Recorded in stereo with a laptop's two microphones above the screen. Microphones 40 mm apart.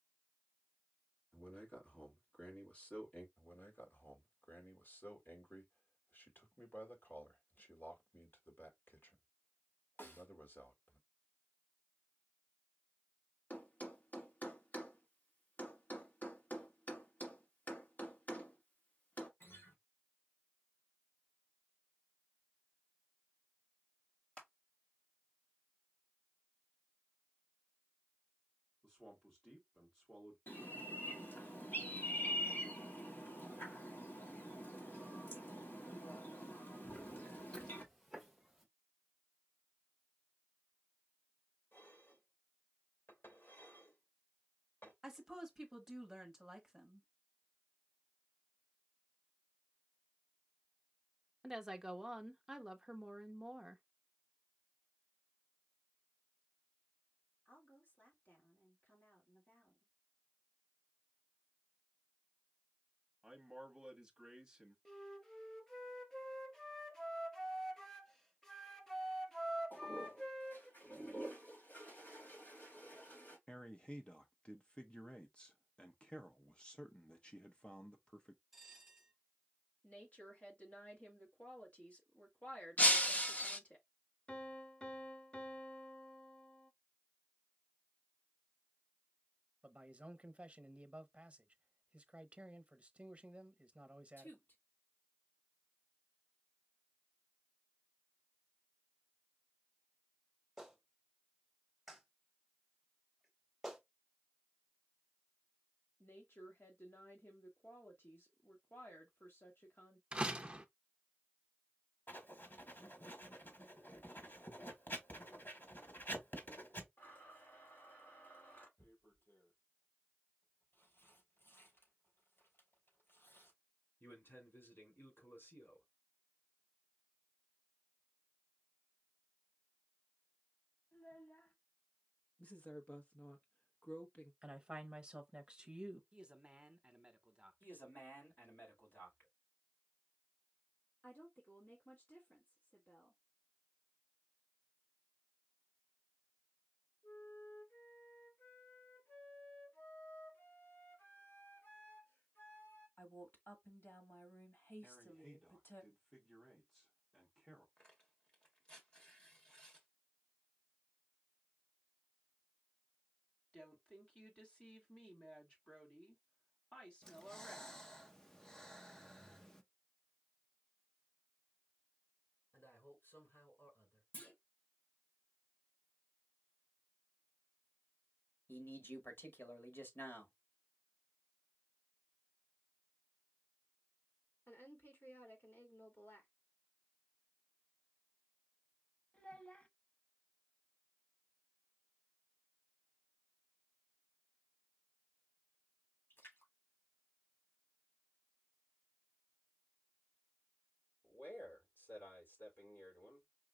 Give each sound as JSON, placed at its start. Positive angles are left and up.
{"t": 1.3, "sound": "a man speaking", "side_deg": 35, "distance_m": 1.9}
{"t": 3.4, "sound": "a man speaking", "side_deg": 60, "distance_m": 1.8}
{"t": 10.0, "sound": "a snare drum", "side_deg": 70, "distance_m": 1.7}
{"t": 13.5, "sound": "a thud", "side_deg": 50, "distance_m": 1.5}
{"t": 19.4, "sound": "a guitar", "side_deg": 80, "distance_m": 3.0}
{"t": 24.4, "sound": "crushing", "side_deg": 30, "distance_m": 2.0}
{"t": 28.8, "sound": "a man speaking", "side_deg": 20, "distance_m": 1.6}
{"t": 30.5, "sound": "a bird", "side_deg": 65, "distance_m": 1.6}
{"t": 36.8, "sound": "footsteps", "side_deg": 30, "distance_m": 1.1}
{"t": 41.7, "sound": "dishes clattering", "side_deg": 85, "distance_m": 2.5}
{"t": 45.0, "sound": "a woman speaking", "side_deg": -10, "distance_m": 1.6}
{"t": 51.4, "sound": "a woman speaking", "side_deg": -10, "distance_m": 0.7}
{"t": 57.5, "sound": "a woman speaking", "side_deg": 55, "distance_m": 2.5}
{"t": 63.2, "sound": "a man speaking", "side_deg": -15, "distance_m": 1.5}
{"t": 64.8, "sound": "a flute", "side_deg": 10, "distance_m": 0.8}
{"t": 69.7, "sound": "a toilet flushing", "side_deg": 60, "distance_m": 2.5}
{"t": 73.5, "sound": "a man speaking", "side_deg": 25, "distance_m": 0.5}
{"t": 78.5, "sound": "a bell", "side_deg": -5, "distance_m": 0.9}
{"t": 79.8, "sound": "a woman speaking", "side_deg": 40, "distance_m": 1.6}
{"t": 82.8, "sound": "breaking glass", "side_deg": 40, "distance_m": 0.6}
{"t": 84.3, "sound": "a piano", "side_deg": 25, "distance_m": 0.8}
{"t": 89.6, "sound": "a man speaking", "side_deg": -30, "distance_m": 0.8}
{"t": 94.2, "sound": "a woman speaking", "side_deg": 65, "distance_m": 2.0}
{"t": 100.6, "sound": "a clap", "side_deg": -5, "distance_m": 1.9}
{"t": 106.0, "sound": "a woman speaking", "side_deg": 80, "distance_m": 1.0}
{"t": 110.1, "sound": "a door slam", "side_deg": -30, "distance_m": 0.5}
{"t": 112.1, "sound": "writing", "side_deg": 65, "distance_m": 1.3}
{"t": 117.0, "sound": "a blender", "side_deg": 60, "distance_m": 2.0}
{"t": 118.8, "sound": "tearing paper", "side_deg": 80, "distance_m": 3.0}
{"t": 124.0, "sound": "a man speaking", "side_deg": 85, "distance_m": 3.0}
{"t": 130.9, "sound": "a child speaking", "side_deg": 55, "distance_m": 1.1}
{"t": 132.4, "sound": "a woman speaking", "side_deg": 40, "distance_m": 1.0}
{"t": 134.4, "sound": "a woman speaking", "side_deg": -25, "distance_m": 0.9}
{"t": 136.1, "sound": "a man speaking", "side_deg": -30, "distance_m": 1.0}
{"t": 137.6, "sound": "a man speaking", "side_deg": 60, "distance_m": 4.0}
{"t": 141.0, "sound": "a woman speaking", "side_deg": 50, "distance_m": 1.8}
{"t": 147.0, "sound": "a flute", "side_deg": 70, "distance_m": 1.7}
{"t": 153.0, "sound": "a woman speaking", "side_deg": 70, "distance_m": 1.8}
{"t": 154.8, "sound": "a man speaking", "side_deg": 10, "distance_m": 1.4}
{"t": 157.8, "sound": "tearing paper", "side_deg": 25, "distance_m": 1.3}
{"t": 163.5, "sound": "a woman speaking", "side_deg": 30, "distance_m": 2.0}
{"t": 167.0, "sound": "breathing", "side_deg": 15, "distance_m": 0.6}
{"t": 172.5, "sound": "a man speaking", "side_deg": 75, "distance_m": 4.0}
{"t": 174.1, "sound": "a clunk", "side_deg": 45, "distance_m": 2.0}
{"t": 178.5, "sound": "a man speaking", "side_deg": 75, "distance_m": 1.5}
{"t": 184.5, "sound": "a woman speaking", "side_deg": 70, "distance_m": 2.0}
{"t": 189.1, "sound": "a child speaking", "side_deg": 30, "distance_m": 0.7}
{"t": 196.1, "sound": "a splash", "side_deg": 80, "distance_m": 2.5}
{"t": 201.0, "sound": "a man speaking", "side_deg": 65, "distance_m": 4.0}